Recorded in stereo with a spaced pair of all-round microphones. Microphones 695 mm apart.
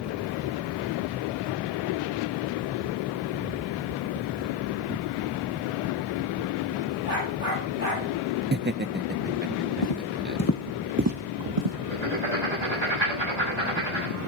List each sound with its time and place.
7.1 s a dog barking: 65° right (ahead or behind), 10 m
8.5 s laughter: 15° right (ahead or behind), 0.6 m
9.8 s footsteps: 50° left (ahead or behind), 1.7 m; by 11.8 s 55° right (ahead or behind), 1.7 m
11.9 s writing: 65° right (ahead or behind), 6 m